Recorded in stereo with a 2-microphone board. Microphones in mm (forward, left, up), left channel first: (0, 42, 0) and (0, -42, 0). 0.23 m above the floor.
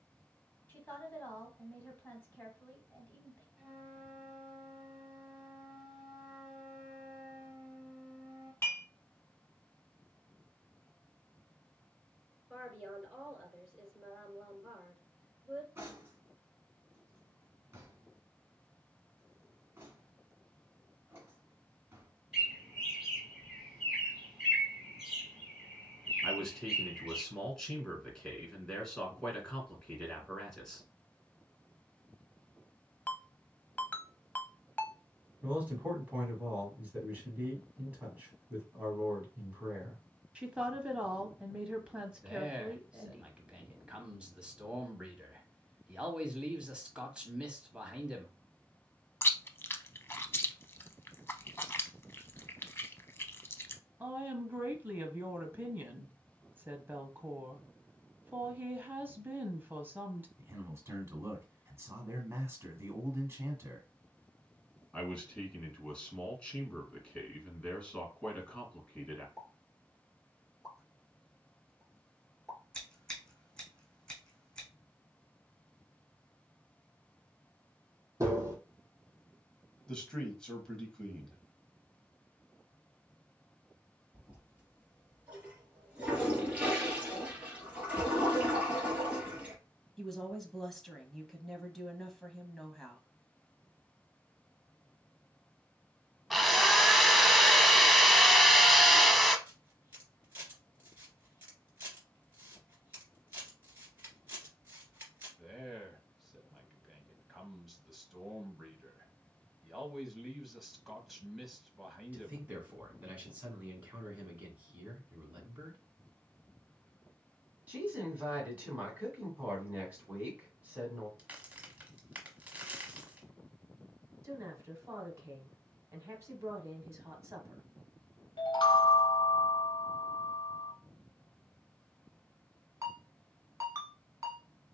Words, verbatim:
She thought of it all and made her plans carefully and evenly. Far beyond all others is Madame Lombard. Would... I was taken into a small chamber of the cave and there saw quite a complicated apparatus. The most important point of all is that we should be in touch with our Lord in prayer. She thought of it all and made her plans carefully. There, said my companion, comes the storm breeder. He always leaves a Scotch mist behind him. I am greatly of your opinion, said Belcour, for he has been for some time. The animals turned to look and saw their master, the old enchanter. I was taken into a small chamber of the cave and there saw quite a complicated app. The streets are pretty clean. He was always blustering. You could never do enough for him nohow. There, said my companion, comes the storm breeder. He always leaves a Scotch mist behind him. To think, therefore, that I should suddenly encounter him again here in Roulettenberg? She's invited to my cooking party next week, said Nor. Soon after, Father came, and Hepsy brought in his hot supper.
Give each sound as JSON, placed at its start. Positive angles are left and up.
{"t": 0.7, "sound": "a woman speaking", "side_deg": 25, "distance_m": 1.8}
{"t": 3.6, "sound": "a flute", "side_deg": -5, "distance_m": 1.4}
{"t": 8.6, "sound": "dishes clattering", "side_deg": 25, "distance_m": 1.8}
{"t": 12.5, "sound": "a woman speaking", "side_deg": 0, "distance_m": 2.5}
{"t": 15.8, "sound": "cutlery clinking", "side_deg": -30, "distance_m": 1.5}
{"t": 22.3, "sound": "a bird", "side_deg": -5, "distance_m": 2.5}
{"t": 26.2, "sound": "a man speaking", "side_deg": 5, "distance_m": 2.0}
{"t": 33.1, "sound": "a ringtone", "side_deg": 20, "distance_m": 0.6}
{"t": 35.4, "sound": "a man speaking", "side_deg": -20, "distance_m": 2.0}
{"t": 40.4, "sound": "a woman speaking", "side_deg": -15, "distance_m": 1.1}
{"t": 42.2, "sound": "a man speaking", "side_deg": -15, "distance_m": 1.3}
{"t": 49.2, "sound": "chewing", "side_deg": 30, "distance_m": 0.5}
{"t": 54.0, "sound": "a woman speaking", "side_deg": -25, "distance_m": 1.1}
{"t": 60.4, "sound": "a man speaking", "side_deg": -30, "distance_m": 1.6}
{"t": 64.9, "sound": "a man speaking", "side_deg": 10, "distance_m": 2.5}
{"t": 69.4, "sound": "a pop", "side_deg": 0, "distance_m": 2.0}
{"t": 72.7, "sound": "scissors", "side_deg": 5, "distance_m": 3.0}
{"t": 78.2, "sound": "tapping", "side_deg": -35, "distance_m": 1.6}
{"t": 79.9, "sound": "a man speaking", "side_deg": 10, "distance_m": 1.3}
{"t": 84.1, "sound": "a toilet flushing", "side_deg": -15, "distance_m": 2.0}
{"t": 90.0, "sound": "a woman speaking", "side_deg": 0, "distance_m": 1.4}
{"t": 96.3, "sound": "a drill", "side_deg": 0, "distance_m": 0.8}
{"t": 99.5, "sound": "a camera shutter", "side_deg": -25, "distance_m": 2.0}
{"t": 105.4, "sound": "a man speaking", "side_deg": 0, "distance_m": 1.3}
{"t": 112.1, "sound": "a man speaking", "side_deg": -20, "distance_m": 2.0}
{"t": 117.7, "sound": "a woman speaking", "side_deg": -20, "distance_m": 2.0}
{"t": 121.2, "sound": "a crack", "side_deg": -15, "distance_m": 1.3}
{"t": 124.2, "sound": "a woman speaking", "side_deg": -35, "distance_m": 1.6}
{"t": 128.4, "sound": "a chime", "side_deg": 70, "distance_m": 0.5}
{"t": 132.8, "sound": "a ringtone", "side_deg": -40, "distance_m": 1.2}